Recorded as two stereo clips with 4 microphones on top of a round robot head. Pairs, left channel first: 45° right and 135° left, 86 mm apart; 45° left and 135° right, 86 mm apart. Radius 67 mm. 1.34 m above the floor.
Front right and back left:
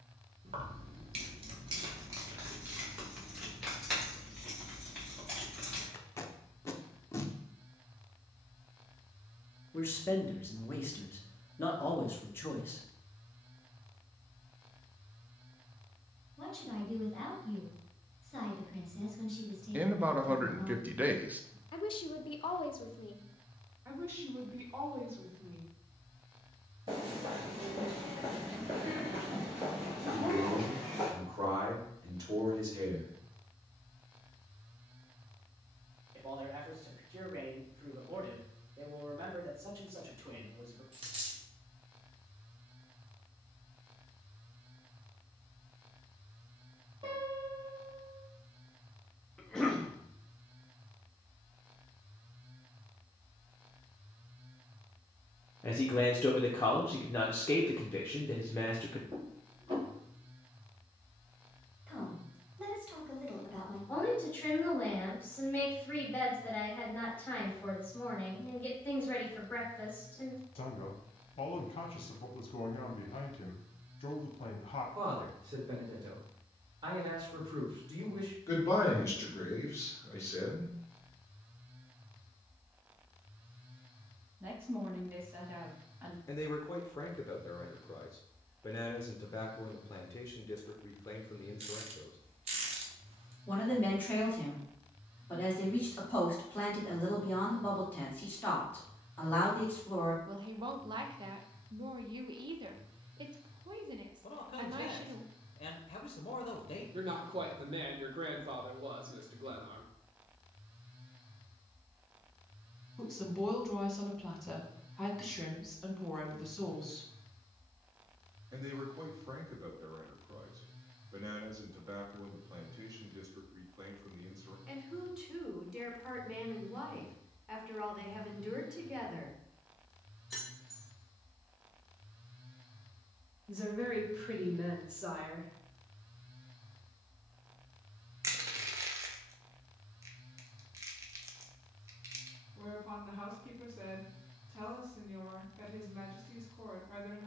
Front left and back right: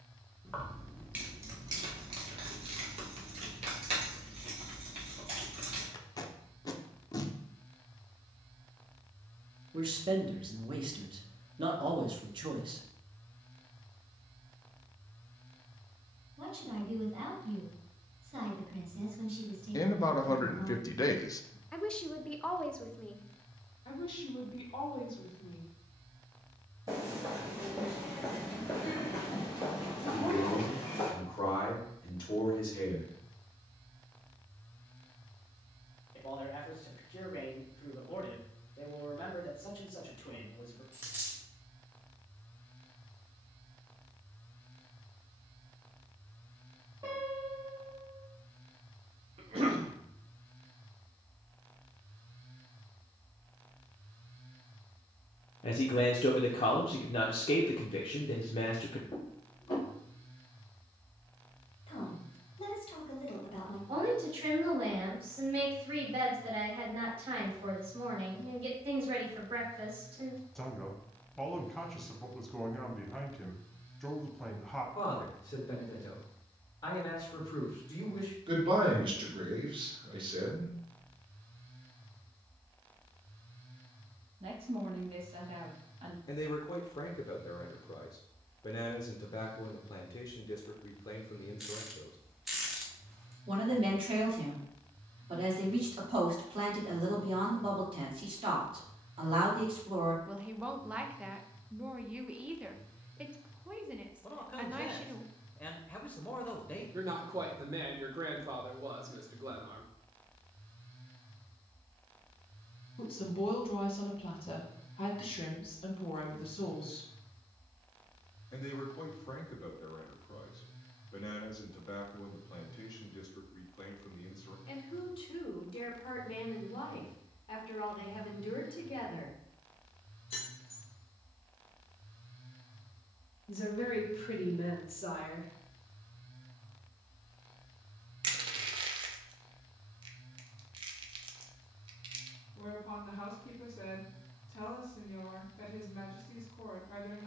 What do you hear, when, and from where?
0.5 s keys jangling: 125° left, 0.8 m; by 5.8 s 125° right, 2.5 m
5.9 s tape being pulled: 10° left, 0.5 m
9.7 s a man speaking: 110° right, 0.8 m
16.4 s a woman speaking: 130° right, 2.5 m
19.7 s a man speaking: 70° left, 0.5 m
21.7 s a woman speaking: 35° right, 0.6 m
23.9 s a woman speaking: 70° left, 1.3 m
26.9 s footsteps: straight behind, 1.5 m; by 31.1 s 45° left, 1.9 m
30.1 s a man speaking: 85° left, 2 m
36.1 s a man speaking: 75° left, 2.5 m
40.9 s a dropped coin: 160° left, 0.8 m
47.0 s a piano: 175° left, 0.9 m
49.4 s a cough: 130° right, 0.9 m
55.6 s a man speaking: 20° left, 0.6 m
59.1 s dishes clattering: 90° left, 1.9 m
61.9 s a woman speaking: 60° left, 1.8 m
63.9 s a woman speaking: 115° right, 2.5 m
70.5 s a man speaking: 40° right, 0.8 m
75.0 s a man speaking: 95° left, 1.6 m
78.5 s a man speaking: 105° right, 1.3 m
84.4 s a woman speaking: 155° right, 1.3 m
86.3 s a man speaking: 10° left, 0.6 m
91.6 s a rattle: 135° left, 0.7 m
93.5 s a woman speaking: 115° right, 1.6 m
100.3 s a woman speaking: 150° left, 0.7 m
104.2 s a man speaking: 30° right, 0.6 m
106.9 s a man speaking: 170° left, 0.8 m
113.0 s a woman speaking: 45° left, 1.4 m
118.5 s a man speaking: 90° left, 1.3 m
124.7 s a woman speaking: 50° left, 1.0 m
130.3 s keys jangling: 45° left, 1.1 m
133.5 s a woman speaking: 55° left, 1.3 m
138.2 s crushing: 165° right, 0.5 m
142.6 s a woman speaking: 60° left, 2.5 m